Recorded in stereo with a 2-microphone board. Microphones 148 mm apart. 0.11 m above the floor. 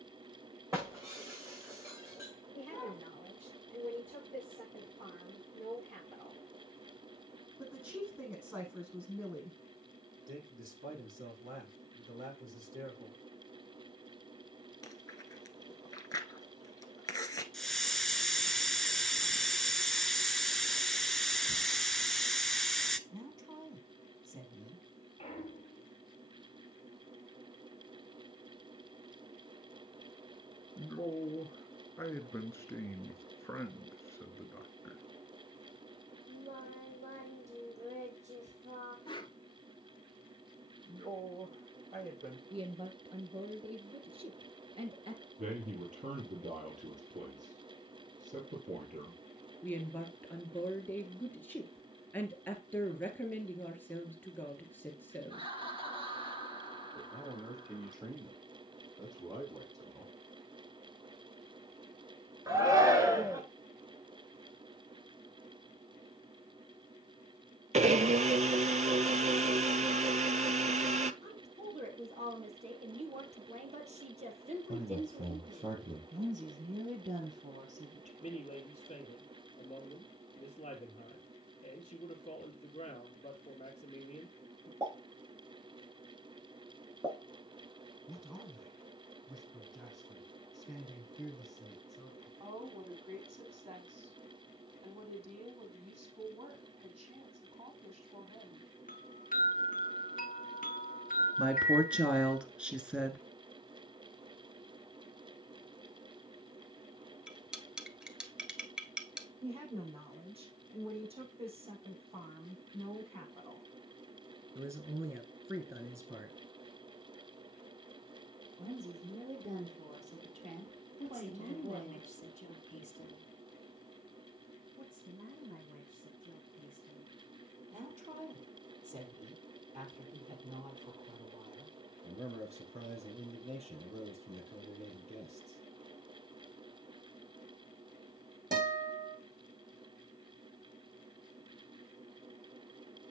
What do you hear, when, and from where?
0.7 s breaking glass: 20° right (ahead or behind), 5.5 m
2.5 s a woman speaking: 65° right (ahead or behind), 6 m
7.6 s a woman speaking: 10° right (ahead or behind), 5 m
10.3 s a man speaking: 65° right (ahead or behind), 5 m
14.8 s chewing: 25° left (ahead or behind), 0.7 m
17.5 s a hiss: 5° left (ahead or behind), 0.6 m
23.1 s a woman speaking: 30° right (ahead or behind), 2.5 m
25.2 s a clunk: 40° left (ahead or behind), 1.7 m
30.8 s a man speaking: 20° left (ahead or behind), 1.1 m
36.3 s singing: 55° right (ahead or behind), 2.5 m
39.1 s a whoosh: 35° left (ahead or behind), 0.5 m
40.9 s a man speaking: 50° right (ahead or behind), 6.5 m
42.5 s a woman speaking: 40° right (ahead or behind), 1.7 m
45.4 s a man speaking: 60° right (ahead or behind), 3.5 m
49.6 s a woman speaking: 15° left (ahead or behind), 2 m
55.3 s laughter: 35° right (ahead or behind), 2 m
57.0 s a man speaking: 25° right (ahead or behind), 4 m
62.5 s a shout: 25° right (ahead or behind), 1.4 m
67.7 s a blender: 55° right (ahead or behind), 0.5 m
71.2 s a woman speaking: 50° right (ahead or behind), 2.5 m
74.7 s a man speaking: 55° right (ahead or behind), 3 m
76.1 s a woman speaking: 55° right (ahead or behind), 2 m
78.2 s a man speaking: 35° left (ahead or behind), 1.9 m
84.8 s a pop: 25° right (ahead or behind), 4.5 m
88.1 s a man speaking: 5° right (ahead or behind), 4 m
92.4 s a woman speaking: 45° right (ahead or behind), 3.5 m
98.9 s a chime: 70° left (ahead or behind), 1.3 m
101.4 s a woman speaking: 5° right (ahead or behind), 1.3 m
107.3 s cutlery clinking: 5° right (ahead or behind), 1.1 m
109.4 s a woman speaking: 40° right (ahead or behind), 4.5 m
114.5 s a man speaking: 20° right (ahead or behind), 1.2 m
118.6 s a woman speaking: 50° right (ahead or behind), 3.5 m
121.0 s a woman speaking: 50° left (ahead or behind), 2 m
124.8 s a woman speaking: 65° right (ahead or behind), 6.5 m
127.7 s a woman speaking: 55° right (ahead or behind), 4 m
132.0 s a man speaking: 50° right (ahead or behind), 3.5 m
138.5 s a guitar: 30° right (ahead or behind), 6.5 m